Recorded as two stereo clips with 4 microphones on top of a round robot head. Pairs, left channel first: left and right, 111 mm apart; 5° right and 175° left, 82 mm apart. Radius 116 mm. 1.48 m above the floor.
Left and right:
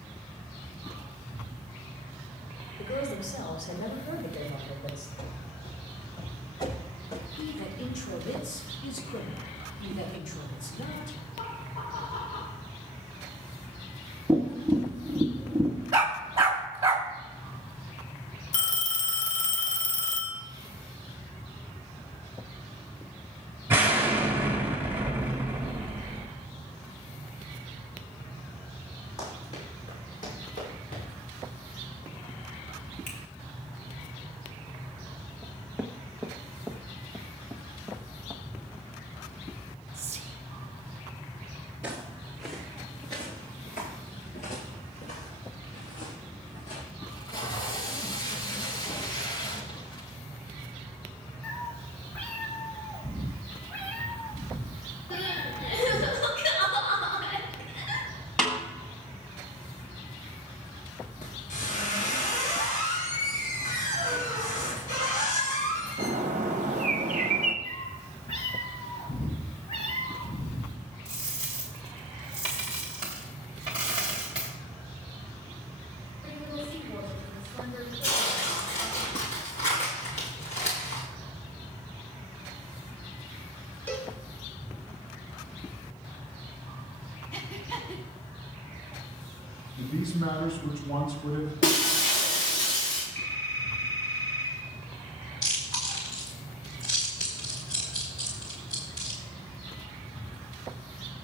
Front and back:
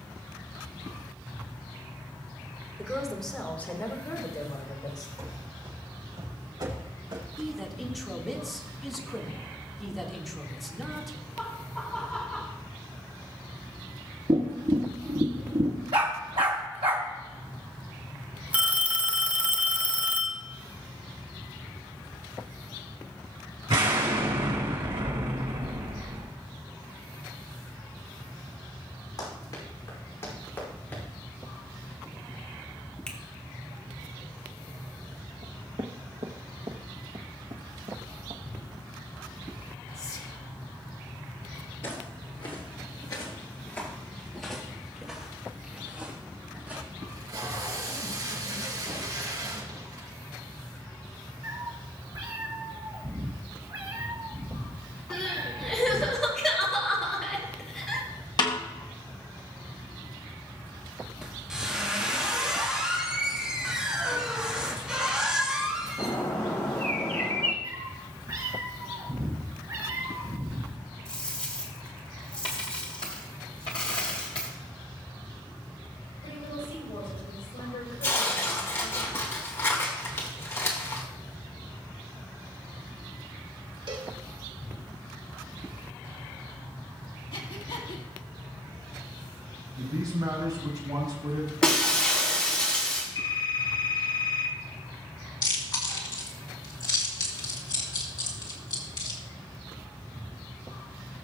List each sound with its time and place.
2.8 s a woman speaking: 95° left, 2.5 m; by 5.1 s 35° left, 3 m
5.2 s running footsteps: 125° left, 6 m; by 7.3 s 150° left, 7 m
7.4 s a man speaking: 85° left, 2.5 m
11.4 s laughter: 80° left, 1.9 m
14.3 s tapping: 165° right, 1.6 m
15.9 s a dog barking: 150° right, 1.9 m
18.5 s a phone ringing: 100° left, 1.0 m
23.7 s an explosion: 160° right, 2.5 m
29.2 s running footsteps: 35° left, 5.5 m; by 31.0 s 65° left, 5.5 m
33.1 s a finger snap: 75° left, 2 m
35.4 s knocking: straight behind, 1.1 m
39.9 s whispering: 60° right, 0.9 m
41.8 s footsteps: 20° right, 2 m; by 46.8 s 105° left, 4 m
47.1 s tape being pulled: 140° left, 6.5 m
51.4 s a cat meowing: 160° left, 2 m
55.1 s crying: 80° left, 5 m
58.4 s a snare drum: 5° left, 1.0 m
61.2 s a squeak: 95° left, 1.9 m
66.0 s a bird: 70° right, 0.9 m
67.6 s a cat meowing: 130° left, 5.5 m
71.0 s a dropped coin: 40° right, 1.2 m
76.2 s a woman speaking: 10° left, 4 m
78.0 s tearing paper: 55° left, 1.9 m
83.9 s a cowbell: 165° left, 2.0 m
87.3 s breathing: 15° left, 1.9 m
89.8 s a man speaking: 135° left, 6 m
91.6 s breaking glass: 75° left, 3.5 m
93.2 s a phone ringing: 15° left, 2.5 m
95.4 s chewing: 25° left, 2.5 m